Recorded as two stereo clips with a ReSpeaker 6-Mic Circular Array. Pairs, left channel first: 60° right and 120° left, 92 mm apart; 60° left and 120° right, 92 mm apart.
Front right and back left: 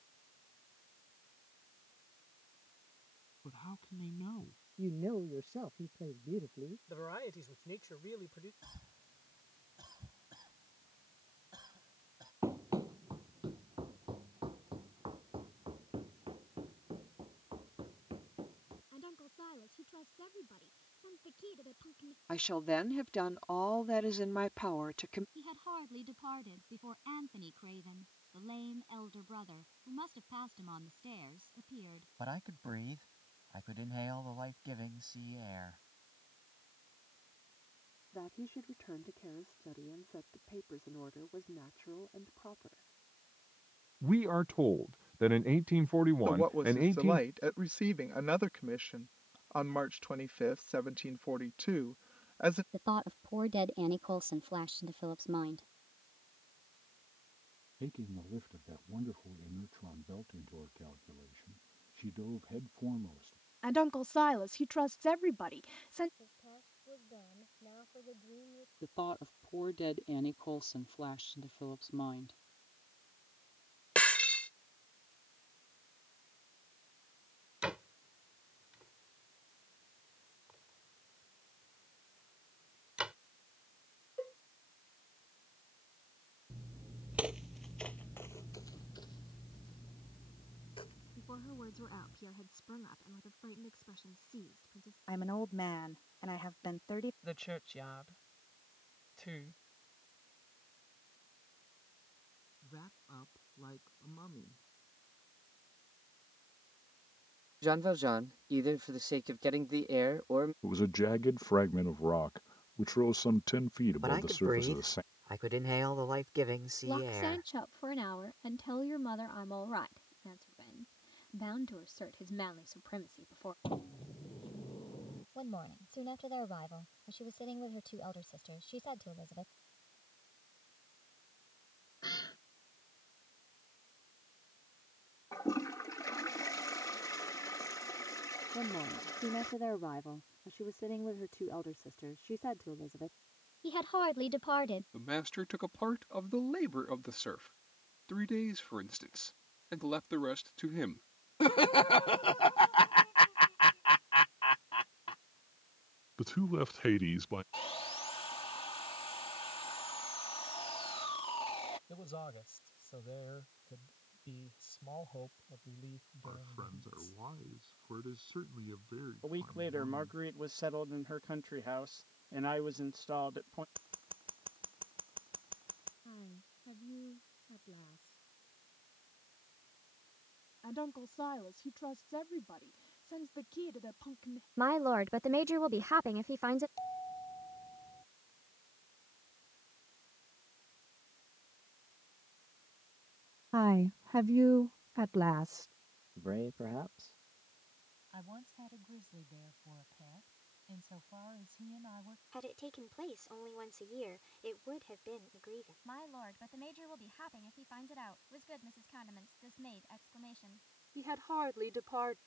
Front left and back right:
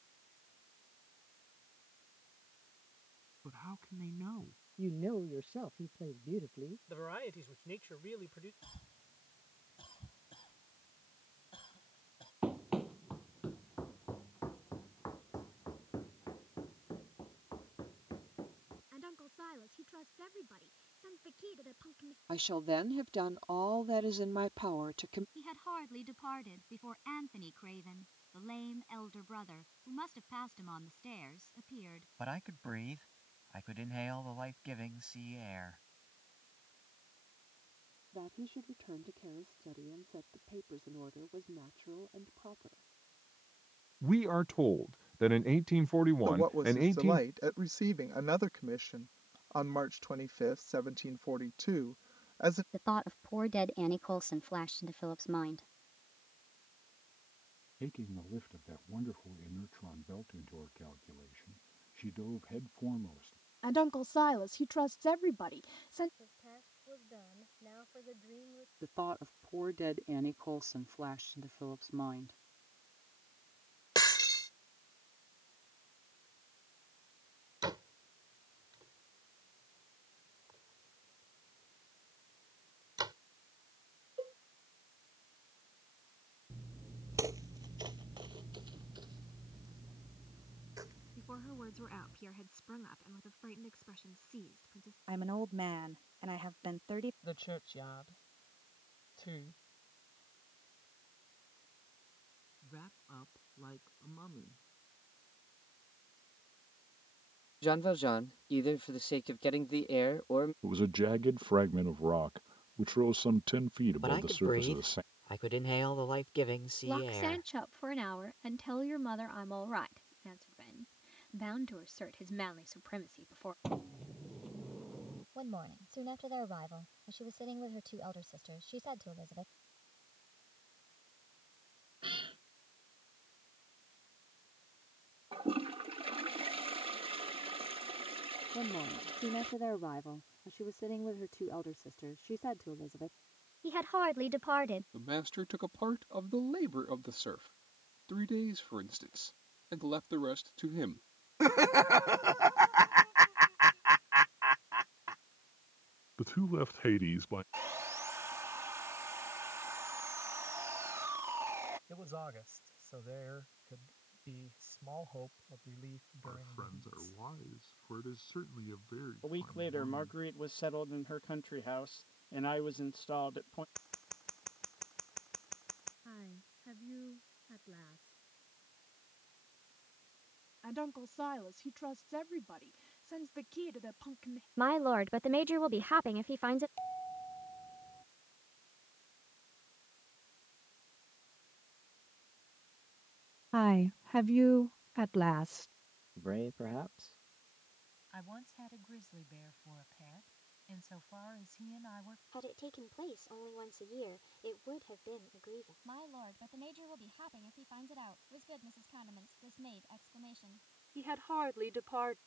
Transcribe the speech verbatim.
But how can they know? You know yourself he plays beautifully. The varieties which nature really produces. And Uncle Silas, he trusts everybody. Sends the key to their pumpkin. I shall then have done all that is in my power to com- He had hardly departed before Anthony Craven, the lame elder brother, who must have passed him on the stairs, appeared. But I could breathe. I could inhale the life-giving sea air. That he should return to Kara's study and set the papers in order was natural and proper. We are told that in eighteen forty-one... But what was his eighteen... delight at receiving another commission on March twenty-fifth, seventeen forty-two, as it... The thought of poor dead Annie Coulson flashed into Philip's mind. Taking the lift of that wonderful inertron belt into her calculation, she dove head foremost. And Uncle Silas, he trusts everybody. Since his task was done, now for the dreamless... The thought of poor dead Annie Coulson flashed into Philip's mind. Before her words were out, Pierre had sprung up and with a frightened expression seized Princess... I'm an old man, and I have been thirty... The churchyard. Two. Wrapped up like a mummy. Jean Valjean, either for the sake of getting the air or... It was a jagged fragment of rock, which rose some ten feet above the surface breathe. of the sand. I could inhale the life-giving sea Lock air. Lock Sancho up for an hour and tell your mother I'm all right, answered Rennes, bound to assert his manly supremacy before... One morning, soon after their arrival, as she was sitting with her two elder sisters, she said to Elizabeth, One morning, soon after their arrival, as she was sitting with her two elder sisters, she said to Elizabeth, He had hardly departed. The master took a part of the labor of the serf, three days for instance, and left the rest to him. The two left Hades by... It was August, so there could be small hope of relief during Our friends the are wise, for it is certainly a very... A week later, woman. Marguerite was settled in her country house, and I was installed at Point... Hi, have you at last? And Uncle Silas, he trusts everybody. Sends the key to the pumpkin... My lord, but the Major will be hopping if he finds it... Hi, have you at last? Bray, perhaps? I once had a grizzly bear for a pet, and so far as he and I were... Had it taken place only once a year, it would have been a grievance. My lord, but the Major will be hopping if he finds it out. Was good, Missus Condiments, dismayed exclamation. He had hardly departed.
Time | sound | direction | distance
3.4 | a man speaking | 55° right | ?
4.8 | a man speaking | 170° left | ?
6.9 | a man speaking | 10° right | ?
8.6 | a cough | 80° left | ?
12.4 | running footsteps | 170° left | ?
18.9 | a woman speaking | 40° right | ?
22.3 | a woman speaking | 135° right | ?
25.4 | a woman speaking | 140° left | ?
32.2 | a man speaking | 160° left | ?
38.1 | a woman speaking | 115° right | ?
44.0 | a man speaking | 170° left | ?
46.2 | a woman speaking | 165° right | ?
52.7 | a woman speaking | 140° left | ?
57.8 | a man speaking | 130° left | ?
63.6 | a woman speaking | 20° left | ?
66.2 | a woman speaking | 45° right | ?
68.8 | a woman speaking | 60° right | ?
74.0 | breaking glass | 15° left | ?
77.6 | a door slam | 160° right | ?
84.2 | a cowbell | 130° right | ?
86.5 | footsteps | 170° left | ?
91.2 | a woman speaking | 20° right | ?
95.1 | a woman speaking | 100° right | ?
97.2 | a woman speaking | 25° left | ?
102.6 | a woman speaking | 5° right | ?
107.6 | a man speaking | 80° left | ?
110.6 | a man speaking | 100° right | ?
114.0 | a man speaking | 75° left | ?
116.8 | a woman speaking | 20° right | ?
123.6 | a sliding door | 35° right | ?
125.3 | a woman speaking | 85° right | ?
132.0 | a cat meowing | 100° right | ?
135.3 | a toilet flushing | 110° right | ?
138.5 | a woman speaking | 5° left | ?
143.6 | a woman speaking | 60° right | ?
144.9 | a man speaking | 140° right | ?
151.4 | laughter | 65° right | ?
156.2 | a man speaking | 25° left | ?
157.5 | sawing | 60° right | ?
161.9 | a man speaking | 55° right | ?
166.2 | a man speaking | 95° left | ?
169.2 | a man speaking | 85° left | ?
173.8 | scissors | 145° left | ?
176.1 | a woman speaking | 45° right | ?
180.6 | a woman speaking | 30° right | ?
184.6 | a woman speaking | 175° left | ?
186.8 | a bell | 5° right | ?
193.5 | a woman speaking | 150° left | ?
196.2 | a man speaking | 165° left | ?
198.1 | a woman speaking | 145° left | ?
202.3 | a woman speaking | 25° left | ?
205.8 | a woman speaking | 135° right | ?
210.9 | a woman speaking | 175° left | ?